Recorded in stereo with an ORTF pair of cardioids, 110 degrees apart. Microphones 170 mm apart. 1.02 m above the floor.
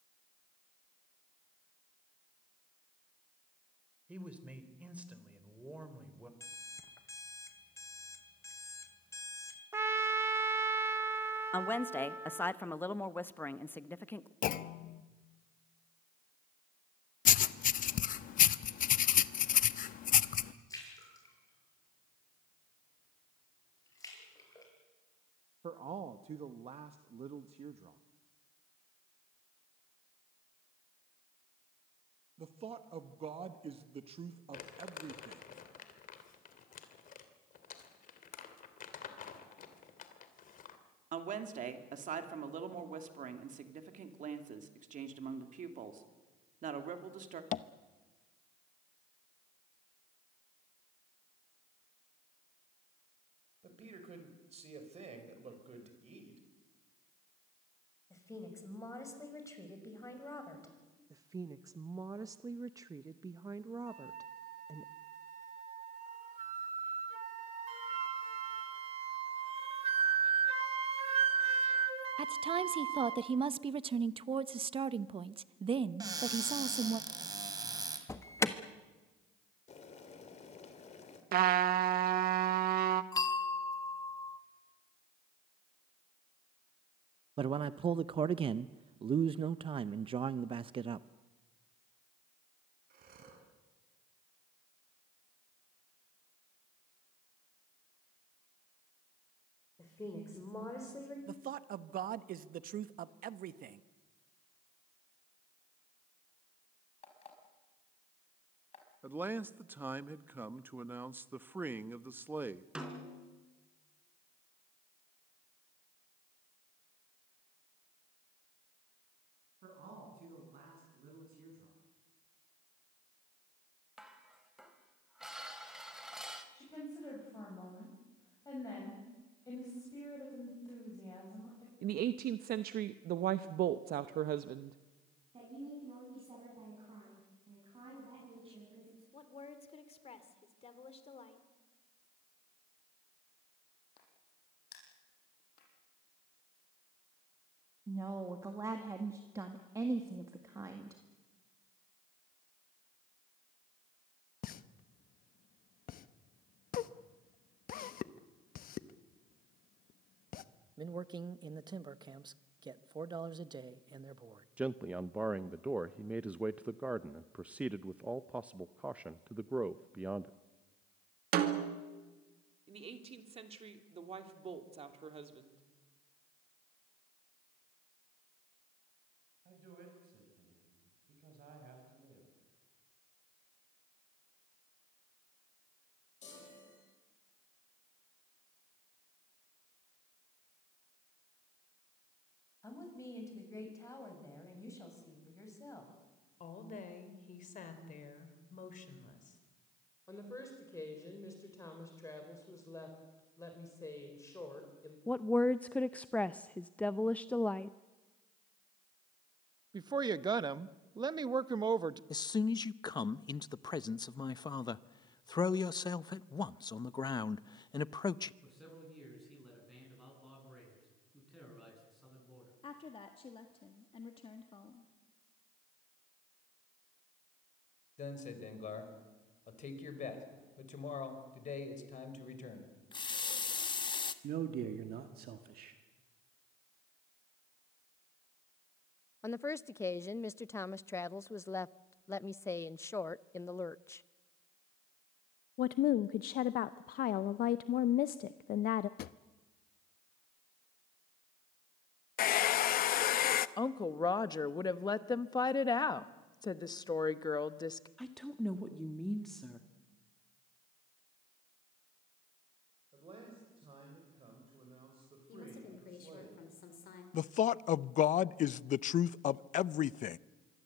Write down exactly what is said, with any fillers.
He was made instantly and warmly welcome. On Wednesday, aside from a little more whispering and significant... For all to the last little teardrop. The thought of God is the truth of everything. On Wednesday, aside from a little more whispering and significant glances exchanged among the pupils, not a ripple disturbed. But Peter couldn't see a thing that looked good to eat. The phoenix modestly retreated behind Robert. The phoenix modestly retreated behind Robert, and at times he thought that he must be returning towards his starting point, then that he saw someone. But when I pull the cord again, lose no time in drawing the basket up. The phoenix modestly... The thought of God is the truth of everything. At last the time had come to announce the freeing of the slave. And then, in a spirit of enthusiasm... In the eighteenth century, the wife bolts out her husband. That union can only be severed by a crime, and a crime of that nature imprisons... What words could express his devilish delight? No, the lad hadn't done anything of the kind. Men working in the timber camps get four dollars a day and their board. Gently unbarring the door, he made his way to the garden and proceeded with all possible caution to the grove beyond it. In the eighteenth century, the wife bolts out her husband. I do it, said Peter, because I have to live. Come with me into the great tower there, and you shall see for yourself. All day he sat there, motionless. On the first occasion, Mister Thomas Travis was left, let me say, in short... What words could express his devilish delight? Before you gut him, let me work him over. To... As soon as you come into the presence of my father, throw yourself at once on the ground and approach it. For several years, he led a band of outlaw braves who terrorized the southern border. After that, she left him and returned home. Done, said Danglars. I'll take your bet, but tomorrow, today, it's time to return. No, dear, you're not selfish. On the first occasion, Mister Thomas Traddles was left, let me say in short, in the lurch. What moon could shed about the pile a light more mystic than that of... Uncle Roger would have let them fight it out, said the story girl. Disc. I don't know what you mean, sir. At last the time had come to announce the freedom. He must have been pretty sure from some sign. The thought of God is the truth of everything.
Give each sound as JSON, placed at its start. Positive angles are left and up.
{"t": 4.1, "sound": "a man speaking", "azimuth_deg": -10, "distance_m": 3.5}
{"t": 6.4, "sound": "an alarm clock", "azimuth_deg": 15, "distance_m": 2.5}
{"t": 9.7, "sound": "a trumpet", "azimuth_deg": -15, "distance_m": 1.4}
{"t": 11.5, "sound": "a woman speaking", "azimuth_deg": 10, "distance_m": 1.1}
{"t": 14.4, "sound": "a clunk", "azimuth_deg": 55, "distance_m": 1.0}
{"t": 17.2, "sound": "writing", "azimuth_deg": 55, "distance_m": 0.8}
{"t": 20.7, "sound": "a splash", "azimuth_deg": 20, "distance_m": 7.0}
{"t": 25.6, "sound": "a man speaking", "azimuth_deg": -40, "distance_m": 1.1}
{"t": 32.4, "sound": "a man speaking", "azimuth_deg": -35, "distance_m": 1.4}
{"t": 34.5, "sound": "crumpling", "azimuth_deg": 55, "distance_m": 2.5}
{"t": 41.1, "sound": "a woman speaking", "azimuth_deg": -50, "distance_m": 3.0}
{"t": 47.5, "sound": "tapping", "azimuth_deg": 50, "distance_m": 0.8}
{"t": 53.6, "sound": "a man speaking", "azimuth_deg": -40, "distance_m": 5.5}
{"t": 58.1, "sound": "a woman speaking", "azimuth_deg": 15, "distance_m": 5.5}
{"t": 61.1, "sound": "a woman speaking", "azimuth_deg": -20, "distance_m": 0.9}
{"t": 63.9, "sound": "a flute", "azimuth_deg": -50, "distance_m": 3.5}
{"t": 67.7, "sound": "a flute", "azimuth_deg": -35, "distance_m": 2.5}
{"t": 72.2, "sound": "a woman speaking", "azimuth_deg": -35, "distance_m": 0.9}
{"t": 76.0, "sound": "a cupboard door", "azimuth_deg": -20, "distance_m": 3.5}
{"t": 78.1, "sound": "an alarm", "azimuth_deg": 15, "distance_m": 1.6}
{"t": 79.7, "sound": "boiling", "azimuth_deg": 40, "distance_m": 3.0}
{"t": 81.3, "sound": "a trumpet", "azimuth_deg": -65, "distance_m": 1.2}
{"t": 83.1, "sound": "a bell", "azimuth_deg": 20, "distance_m": 2.0}
{"t": 87.4, "sound": "a man speaking", "azimuth_deg": -35, "distance_m": 0.6}
{"t": 92.9, "sound": "breathing", "azimuth_deg": -60, "distance_m": 4.5}
{"t": 99.8, "sound": "a woman speaking", "azimuth_deg": 15, "distance_m": 4.0}
{"t": 101.3, "sound": "a man speaking", "azimuth_deg": -55, "distance_m": 1.0}
{"t": 107.0, "sound": "an alarm clock", "azimuth_deg": 40, "distance_m": 4.5}
{"t": 109.0, "sound": "a man speaking", "azimuth_deg": -10, "distance_m": 0.9}
{"t": 112.8, "sound": "a snare drum", "azimuth_deg": -5, "distance_m": 4.0}
{"t": 119.6, "sound": "a man speaking", "azimuth_deg": -60, "distance_m": 9.5}
{"t": 124.0, "sound": "dishes clattering", "azimuth_deg": -5, "distance_m": 3.0}
{"t": 126.5, "sound": "a woman speaking", "azimuth_deg": 20, "distance_m": 7.0}
{"t": 131.8, "sound": "a woman speaking", "azimuth_deg": -60, "distance_m": 0.8}
{"t": 135.3, "sound": "a woman speaking", "azimuth_deg": -35, "distance_m": 8.5}
{"t": 139.1, "sound": "a woman speaking", "azimuth_deg": 35, "distance_m": 3.0}
{"t": 144.0, "sound": "a crack", "azimuth_deg": 70, "distance_m": 6.0}
{"t": 147.9, "sound": "a woman speaking", "azimuth_deg": -20, "distance_m": 1.9}
{"t": 154.4, "sound": "a pop", "azimuth_deg": 55, "distance_m": 1.0}
{"t": 160.8, "sound": "a man speaking", "azimuth_deg": -25, "distance_m": 1.1}
{"t": 164.6, "sound": "a man speaking", "azimuth_deg": -10, "distance_m": 0.6}
{"t": 171.3, "sound": "a snare drum", "azimuth_deg": -70, "distance_m": 2.5}
{"t": 172.7, "sound": "a woman speaking", "azimuth_deg": -35, "distance_m": 3.0}
{"t": 179.4, "sound": "a man speaking", "azimuth_deg": -60, "distance_m": 6.0}
{"t": 186.2, "sound": "a chime", "azimuth_deg": 45, "distance_m": 9.5}
{"t": 192.6, "sound": "a woman speaking", "azimuth_deg": 20, "distance_m": 7.0}
{"t": 196.4, "sound": "a woman speaking", "azimuth_deg": 50, "distance_m": 4.5}
{"t": 200.1, "sound": "a woman speaking", "azimuth_deg": 15, "distance_m": 4.0}
{"t": 205.1, "sound": "a woman speaking", "azimuth_deg": 10, "distance_m": 0.5}
{"t": 209.7, "sound": "a woman speaking", "azimuth_deg": -25, "distance_m": 0.9}
{"t": 212.1, "sound": "a man speaking", "azimuth_deg": 25, "distance_m": 0.7}
{"t": 218.4, "sound": "a man speaking", "azimuth_deg": 0, "distance_m": 10.0}
{"t": 222.6, "sound": "a woman speaking", "azimuth_deg": 30, "distance_m": 1.9}
{"t": 228.0, "sound": "a man speaking", "azimuth_deg": 45, "distance_m": 4.5}
{"t": 232.9, "sound": "a running tap", "azimuth_deg": 25, "distance_m": 1.2}
{"t": 234.2, "sound": "a man speaking", "azimuth_deg": -65, "distance_m": 1.8}
{"t": 239.2, "sound": "a woman speaking", "azimuth_deg": 15, "distance_m": 0.5}
{"t": 245.6, "sound": "a woman speaking", "azimuth_deg": 60, "distance_m": 0.6}
{"t": 249.0, "sound": "a drawer", "azimuth_deg": 70, "distance_m": 0.7}
{"t": 252.2, "sound": "a hair dryer", "azimuth_deg": 60, "distance_m": 0.8}
{"t": 253.6, "sound": "a woman speaking", "azimuth_deg": 25, "distance_m": 1.1}
{"t": 258.0, "sound": "a woman speaking", "azimuth_deg": 0, "distance_m": 1.5}
{"t": 262.9, "sound": "a man speaking", "azimuth_deg": -35, "distance_m": 5.5}
{"t": 265.3, "sound": "a woman speaking", "azimuth_deg": 60, "distance_m": 4.0}
{"t": 267.1, "sound": "a man speaking", "azimuth_deg": 50, "distance_m": 0.6}